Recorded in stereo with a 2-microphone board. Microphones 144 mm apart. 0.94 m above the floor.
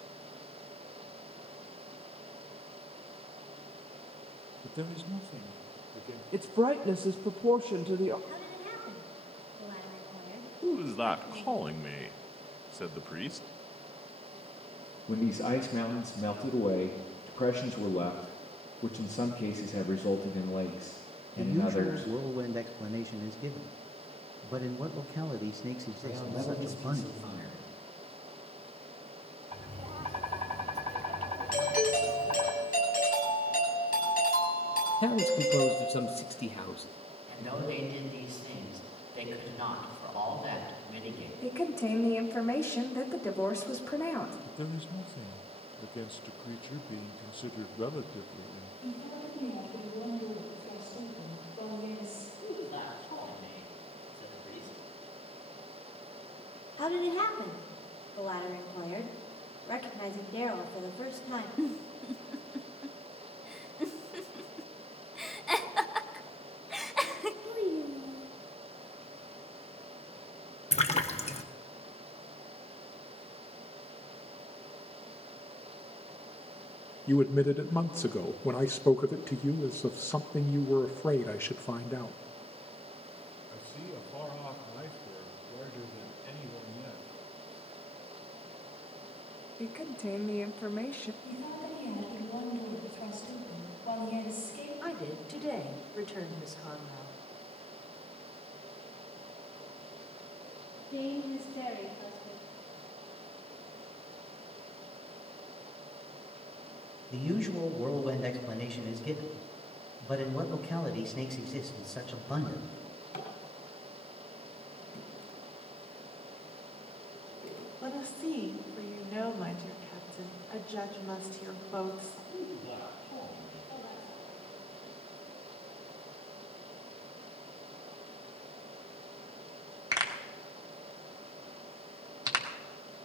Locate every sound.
4.6 s a man speaking: 30° right (ahead or behind), 0.6 m; by 6.2 s 60° right (ahead or behind), 1.5 m
6.3 s a woman speaking: 40° right (ahead or behind), 0.6 m
8.3 s a woman speaking: 75° right (ahead or behind), 4.5 m
10.6 s a man speaking: centre (ahead or behind), 0.6 m
15.1 s a man speaking: 55° left (ahead or behind), 1.4 m
21.4 s a man speaking: 25° right (ahead or behind), 0.7 m
26.0 s a man speaking: 25° right (ahead or behind), 4.5 m
29.5 s tapping: 55° right (ahead or behind), 1.6 m
31.5 s a doorbell: 85° left, 7.5 m
35.0 s a man speaking: 45° left (ahead or behind), 0.8 m
37.3 s a man speaking: 65° right (ahead or behind), 5.5 m
41.4 s a woman speaking: 20° left (ahead or behind), 2.5 m
44.5 s a man speaking: 35° left (ahead or behind), 0.8 m
48.8 s a woman speaking: 80° left, 4.5 m
52.4 s a man speaking: 70° left (ahead or behind), 8.5 m
56.8 s a woman speaking: 40° left (ahead or behind), 2.5 m
61.6 s a giggle: centre (ahead or behind), 0.8 m
67.4 s a child speaking: 50° right (ahead or behind), 1.1 m
70.7 s a splash: 50° left (ahead or behind), 0.9 m
77.1 s a man speaking: 15° left (ahead or behind), 0.7 m
83.5 s a man speaking: 15° left (ahead or behind), 3 m
89.6 s a woman speaking: 15° left (ahead or behind), 0.8 m
91.2 s a woman speaking: 80° left, 8 m
94.8 s a woman speaking: centre (ahead or behind), 3 m
100.9 s a woman speaking: 35° left (ahead or behind), 2 m
107.1 s a man speaking: 5° left (ahead or behind), 3.5 m
112.7 s a drawer: 80° left, 3.5 m
117.8 s a woman speaking: 10° left (ahead or behind), 3 m
122.3 s a man speaking: 85° left, 6.5 m
123.7 s a woman speaking: 65° left (ahead or behind), 5 m
129.9 s a pop: 30° right (ahead or behind), 1.7 m